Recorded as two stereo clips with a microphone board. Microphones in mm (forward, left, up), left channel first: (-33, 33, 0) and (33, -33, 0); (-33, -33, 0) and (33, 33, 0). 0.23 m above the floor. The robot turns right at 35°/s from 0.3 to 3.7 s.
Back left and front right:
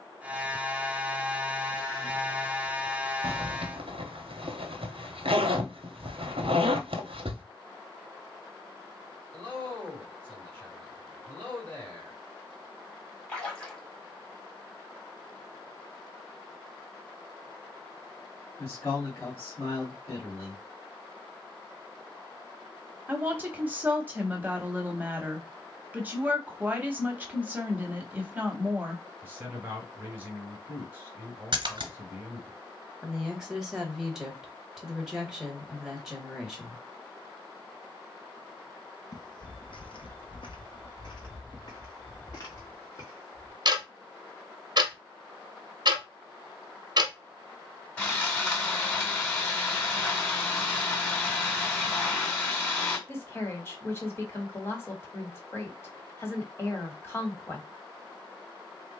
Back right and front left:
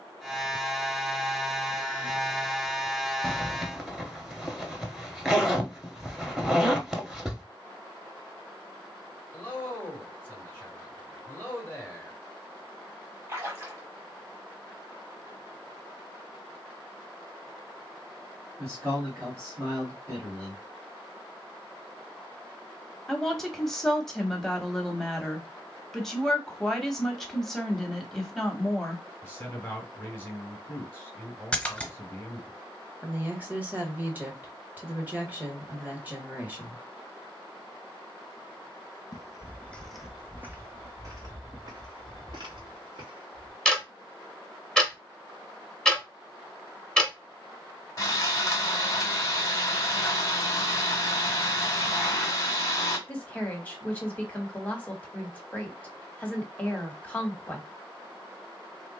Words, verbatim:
Raskolnikov smiled bitterly. "I want to consult him about a little matter, but you are quite as much concerned in it, if not more." "I set about raising recruits in all parts of the Empire." From the exodus out of Egypt to the rejection of that generation. This carriage, which has become colossal through its freight, has an air of conquest.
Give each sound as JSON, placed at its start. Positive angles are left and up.
{"t": 3.2, "sound": "a zipper", "azimuth_deg": -55, "distance_m": 0.8}
{"t": 9.3, "sound": "a man speaking", "azimuth_deg": -175, "distance_m": 1.6}
{"t": 13.3, "sound": "a splash", "azimuth_deg": 70, "distance_m": 1.3}
{"t": 18.6, "sound": "a man speaking", "azimuth_deg": 85, "distance_m": 1.6}
{"t": 23.1, "sound": "a woman speaking", "azimuth_deg": -55, "distance_m": 0.9}
{"t": 29.2, "sound": "a man speaking", "azimuth_deg": -90, "distance_m": 1.5}
{"t": 31.5, "sound": "a splash", "azimuth_deg": -60, "distance_m": 1.1}
{"t": 33.0, "sound": "a woman speaking", "azimuth_deg": 25, "distance_m": 1.1}
{"t": 39.1, "sound": "footsteps", "azimuth_deg": 180, "distance_m": 0.6}
{"t": 43.6, "sound": "ticking", "azimuth_deg": -55, "distance_m": 1.0}
{"t": 48.0, "sound": "sawing", "azimuth_deg": -160, "distance_m": 1.5}
{"t": 53.1, "sound": "a woman speaking", "azimuth_deg": 170, "distance_m": 1.1}